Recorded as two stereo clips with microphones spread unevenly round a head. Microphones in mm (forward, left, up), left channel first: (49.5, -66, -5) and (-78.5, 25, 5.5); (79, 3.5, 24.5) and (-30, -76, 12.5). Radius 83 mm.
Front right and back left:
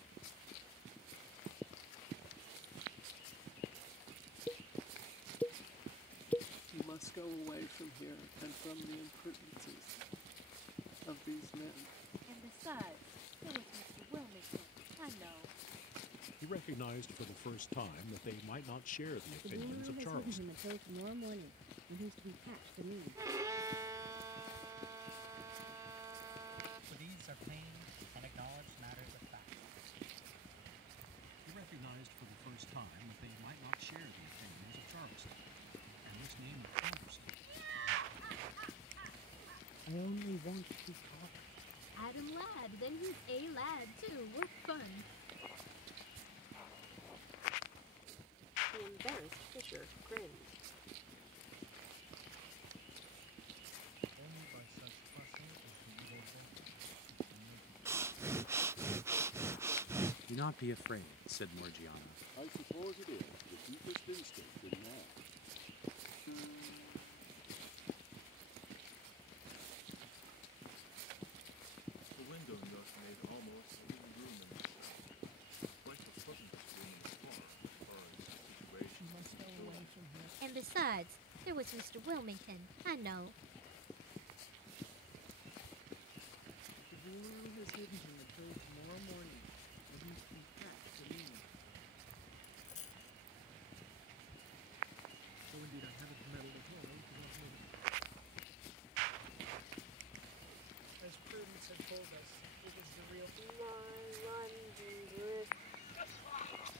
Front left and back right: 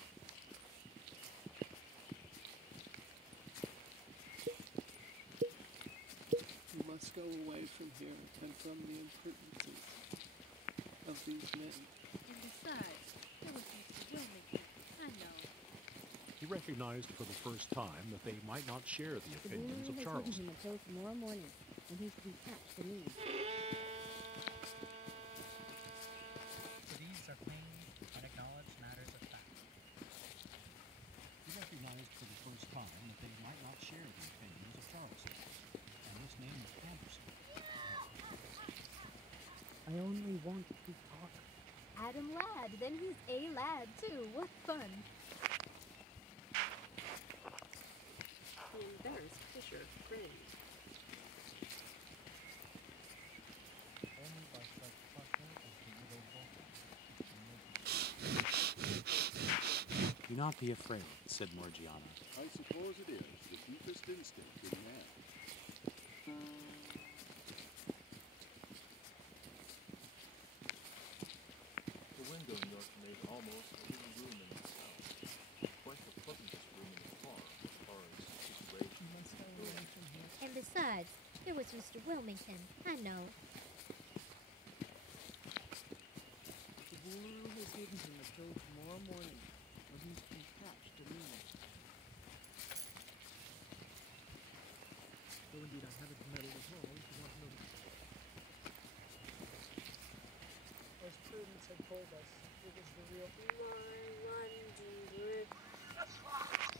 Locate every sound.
4.5 s a pop: 115° right
6.7 s a woman speaking: 105° right
12.3 s a woman speaking: 70° left
16.4 s a man speaking: 60° right
19.4 s a woman speaking: 130° left
23.1 s a violin: 165° right
26.9 s a man speaking: straight behind
31.5 s a man speaking: 160° left
37.4 s laughter: 150° left
39.9 s a man speaking: 80° right
42.0 s a woman speaking: 35° right
48.7 s a woman speaking: 55° left
54.2 s a man speaking: 140° left
57.9 s breathing: 140° right
60.3 s a man speaking: 5° right
62.4 s a man speaking: 25° left
66.3 s a piano: 30° right
72.2 s a man speaking: 20° right
79.0 s a woman speaking: 85° left
80.4 s a woman speaking: 165° left
86.9 s a woman speaking: 10° right
92.4 s a dropped coin: 80° right
95.5 s a man speaking: 110° left
101.0 s a man speaking: 140° left
103.4 s singing: 75° left
105.5 s a cough: 80° right